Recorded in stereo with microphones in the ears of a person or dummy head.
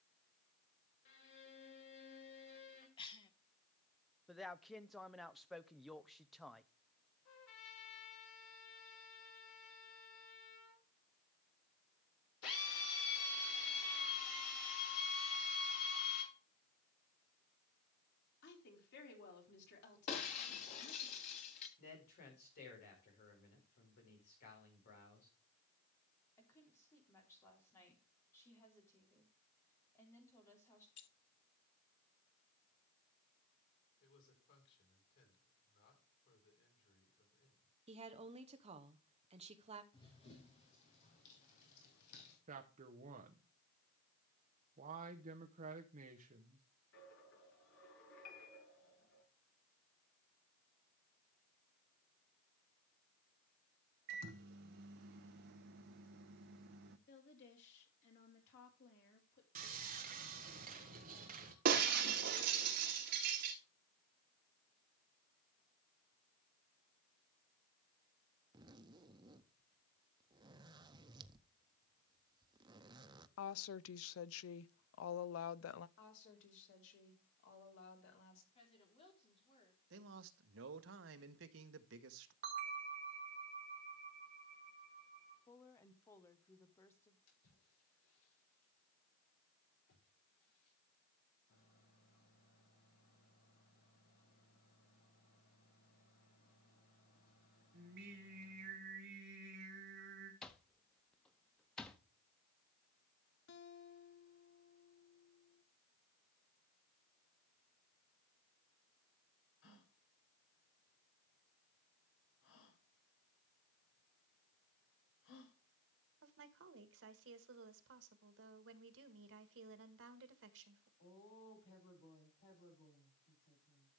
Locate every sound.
1.1 s a violin: 45° left (ahead or behind), 2 m
3.0 s a cough: 35° left (ahead or behind), 1.0 m
4.3 s a man speaking: 5° left (ahead or behind), 0.6 m
7.2 s a trumpet: 80° left, 4 m
12.4 s a drill: 80° left, 4 m
18.4 s a woman speaking: 65° left (ahead or behind), 4.5 m
20.1 s breaking glass: 45° left (ahead or behind), 2.5 m
21.8 s a man speaking: 60° left (ahead or behind), 4 m
26.4 s a woman speaking: 20° left (ahead or behind), 3.5 m
31.0 s keys jangling: 35° left (ahead or behind), 1.5 m
34.0 s a man speaking: 65° left (ahead or behind), 8.5 m
37.9 s a woman speaking: 25° right (ahead or behind), 0.8 m
39.9 s running footsteps: 35° left (ahead or behind), 3.5 m; by 42.4 s 60° left (ahead or behind), 3.5 m
42.5 s a man speaking: 35° right (ahead or behind), 0.9 m
46.9 s a dropped coin: 80° left, 7 m
48.2 s a piano: 50° left (ahead or behind), 1.5 m
54.1 s a microwave: 60° right (ahead or behind), 0.9 m
57.1 s a woman speaking: 65° left (ahead or behind), 3.5 m
59.5 s sawing: 40° right (ahead or behind), 1.4 m
61.6 s breaking glass: 50° right (ahead or behind), 1.7 m
68.5 s a zipper: 25° right (ahead or behind), 0.7 m
73.4 s a woman speaking: 80° left, 0.5 m
76.0 s a woman speaking: 75° left (ahead or behind), 3.5 m
78.5 s a woman speaking: 40° left (ahead or behind), 3.5 m
79.9 s a man speaking: 70° right (ahead or behind), 1.0 m
82.4 s a bell: 35° right (ahead or behind), 1.5 m
85.5 s a woman speaking: 20° left (ahead or behind), 1.2 m
87.3 s a splash: 85° left, 6 m
91.5 s a microwave: 60° left (ahead or behind), 2.5 m
97.7 s singing: 50° right (ahead or behind), 1.8 m
100.4 s an alarm clock: 5° left (ahead or behind), 0.9 m
103.5 s a guitar: 75° left (ahead or behind), 1.2 m
109.6 s a gasp: 70° left (ahead or behind), 2.5 m
116.2 s a woman speaking: 75° right (ahead or behind), 1.4 m
121.0 s a woman speaking: 75° left (ahead or behind), 8 m